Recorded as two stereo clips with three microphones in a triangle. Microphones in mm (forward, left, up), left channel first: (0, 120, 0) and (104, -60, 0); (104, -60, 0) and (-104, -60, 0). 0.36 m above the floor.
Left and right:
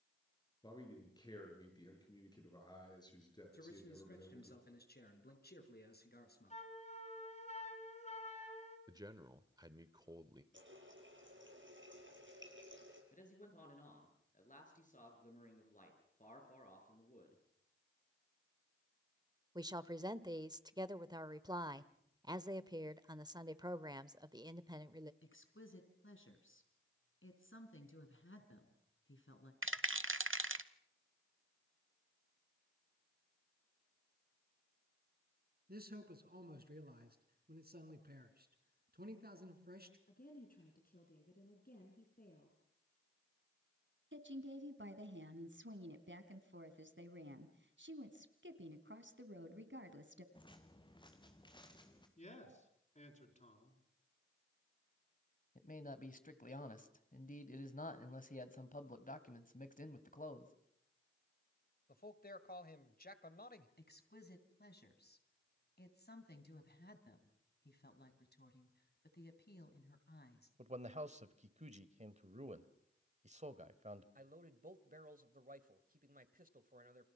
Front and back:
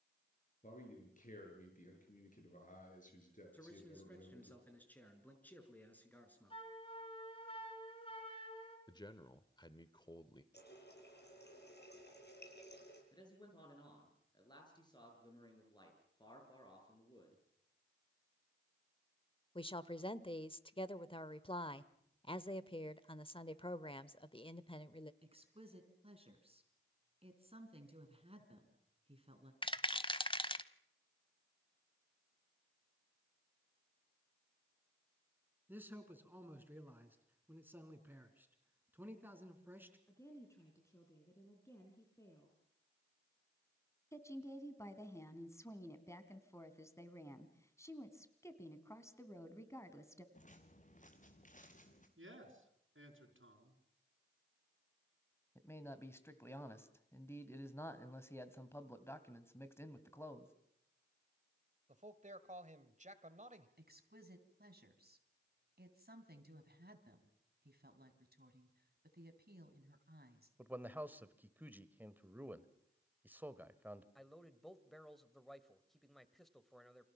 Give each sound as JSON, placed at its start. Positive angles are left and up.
{"t": 0.6, "sound": "a man speaking", "azimuth_deg": 50, "distance_m": 7.5}
{"t": 3.5, "sound": "a man speaking", "azimuth_deg": 80, "distance_m": 5.0}
{"t": 6.5, "sound": "a flute", "azimuth_deg": 65, "distance_m": 3.5}
{"t": 8.9, "sound": "a man speaking", "azimuth_deg": -25, "distance_m": 1.0}
{"t": 10.5, "sound": "a running tap", "azimuth_deg": -35, "distance_m": 6.0}
{"t": 13.1, "sound": "a man speaking", "azimuth_deg": 70, "distance_m": 7.5}
{"t": 19.6, "sound": "a woman speaking", "azimuth_deg": -15, "distance_m": 0.9}
{"t": 25.2, "sound": "a woman speaking", "azimuth_deg": 120, "distance_m": 4.5}
{"t": 29.6, "sound": "a rattle", "azimuth_deg": -65, "distance_m": 0.8}
{"t": 35.7, "sound": "a man speaking", "azimuth_deg": -100, "distance_m": 3.5}
{"t": 40.1, "sound": "a woman speaking", "azimuth_deg": 75, "distance_m": 3.5}
{"t": 44.1, "sound": "a woman speaking", "azimuth_deg": -75, "distance_m": 2.5}
{"t": 50.4, "sound": "footsteps", "azimuth_deg": 50, "distance_m": 2.0}
{"t": 52.2, "sound": "a man speaking", "azimuth_deg": 170, "distance_m": 5.0}
{"t": 55.5, "sound": "a man speaking", "azimuth_deg": 75, "distance_m": 1.8}
{"t": 61.9, "sound": "a man speaking", "azimuth_deg": 140, "distance_m": 1.7}
{"t": 63.8, "sound": "a woman speaking", "azimuth_deg": 150, "distance_m": 3.5}
{"t": 70.6, "sound": "a man speaking", "azimuth_deg": -100, "distance_m": 1.3}
{"t": 74.2, "sound": "a man speaking", "azimuth_deg": -90, "distance_m": 1.5}